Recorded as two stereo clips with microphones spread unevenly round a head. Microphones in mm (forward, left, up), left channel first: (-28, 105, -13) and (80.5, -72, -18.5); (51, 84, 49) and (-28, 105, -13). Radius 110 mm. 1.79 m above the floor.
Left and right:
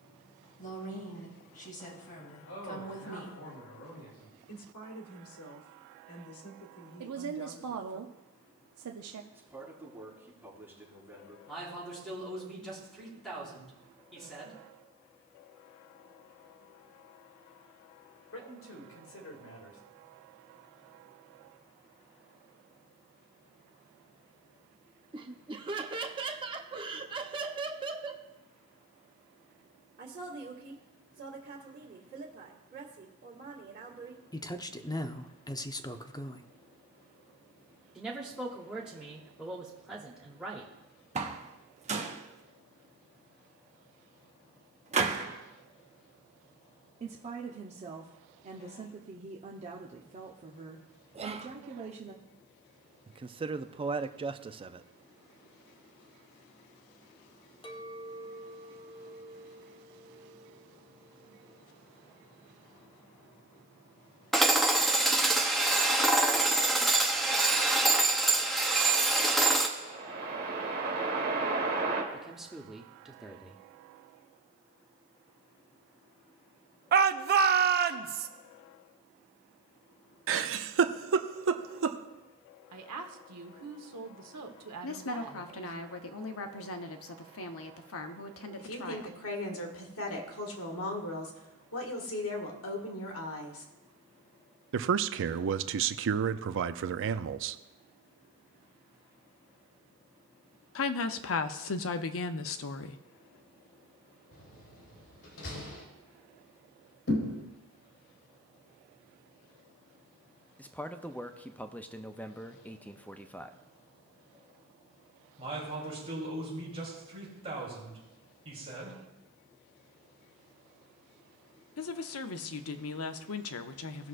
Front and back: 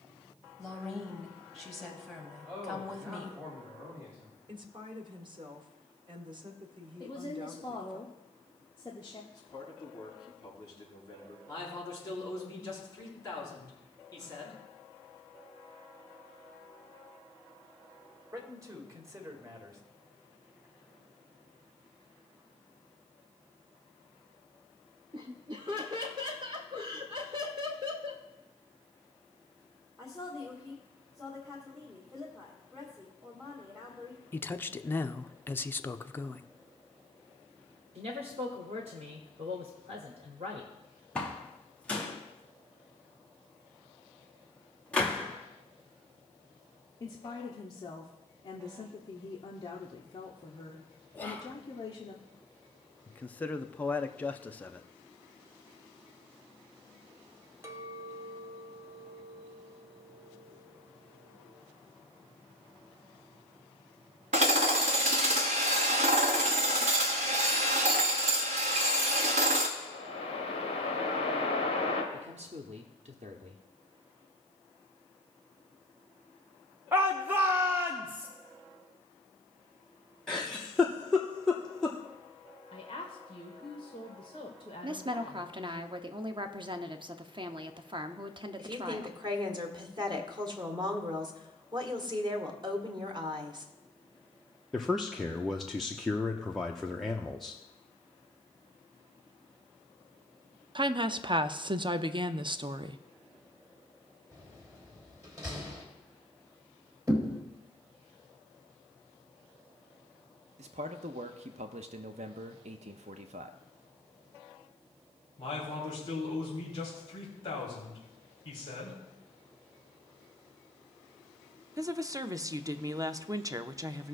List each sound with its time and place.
0.6 s a woman speaking: 70° left, 2.5 m
2.5 s a man speaking: 90° left, 3 m
4.5 s a woman speaking: 125° left, 1.4 m
7.0 s a woman speaking: 75° right, 0.6 m
9.3 s a man speaking: 20° left, 4.5 m
11.5 s a man speaking: 35° left, 5 m
18.3 s a man speaking: 105° left, 2.5 m
25.1 s laughter: 130° right, 0.8 m
30.0 s a woman speaking: 110° right, 1.6 m
34.3 s a man speaking: 50° left, 0.7 m
38.0 s a man speaking: 145° right, 1.0 m
41.1 s a door slam: 10° right, 1.1 m
47.0 s a woman speaking: straight ahead, 0.9 m
51.1 s whispering: straight ahead, 0.8 m
53.1 s a man speaking: 5° left, 0.5 m
57.6 s a clink: 70° left, 0.9 m
64.3 s hammering: 150° right, 0.7 m
69.8 s a whoosh: 15° right, 1.6 m
72.1 s a man speaking: 150° right, 0.9 m
76.9 s a shout: 85° right, 0.7 m
80.3 s a giggle: 80° right, 0.6 m
82.7 s a woman speaking: 70° right, 1.3 m
84.8 s a woman speaking: 120° left, 0.9 m
88.6 s a woman speaking: 115° left, 1.7 m
94.7 s a man speaking: 80° right, 0.5 m
100.8 s a woman speaking: 115° left, 0.6 m
104.3 s a door slam: 100° left, 3 m
107.1 s a thud: 95° left, 4 m
110.6 s a man speaking: 165° right, 0.5 m
115.4 s a man speaking: 5° left, 3.5 m
121.8 s a woman speaking: 110° left, 0.7 m